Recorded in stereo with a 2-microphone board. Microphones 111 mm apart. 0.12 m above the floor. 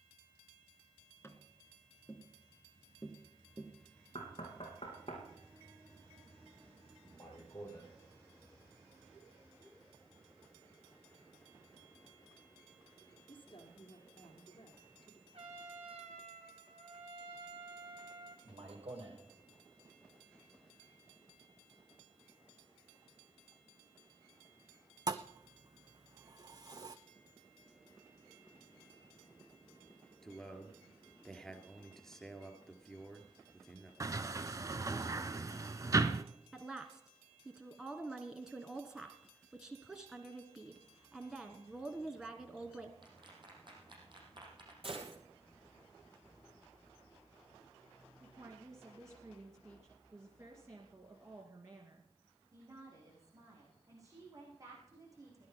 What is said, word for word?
Balcone. Maricona. To load, they had only to sail up the fjord within the... At last, he threw all the money into an old sack, which he pushed under his bead, and then rolled in his ragged old blanket. My use of this greeting speech was a fair sample of all her manner. He nodded and smiled, and she went back to the tea table.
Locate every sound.
1.2 s tapping: 20° left (ahead or behind), 1.2 m
4.2 s knocking: 55° left (ahead or behind), 4 m
7.0 s a man speaking: 20° left (ahead or behind), 7 m
13.3 s a woman speaking: 55° left (ahead or behind), 1.9 m
15.3 s a trumpet: 65° right (ahead or behind), 3 m
18.4 s a man speaking: 65° right (ahead or behind), 4.5 m
25.1 s a thud: 35° right (ahead or behind), 0.8 m
30.2 s a man speaking: 5° left (ahead or behind), 1.6 m
34.0 s a sliding door: 30° right (ahead or behind), 0.7 m
36.5 s a woman speaking: 5° right (ahead or behind), 1.1 m
43.0 s a clap: 45° right (ahead or behind), 4.5 m
44.8 s a gunshot: 55° right (ahead or behind), 3 m
48.2 s a woman speaking: 25° right (ahead or behind), 2 m
52.5 s a woman speaking: 30° right (ahead or behind), 6.5 m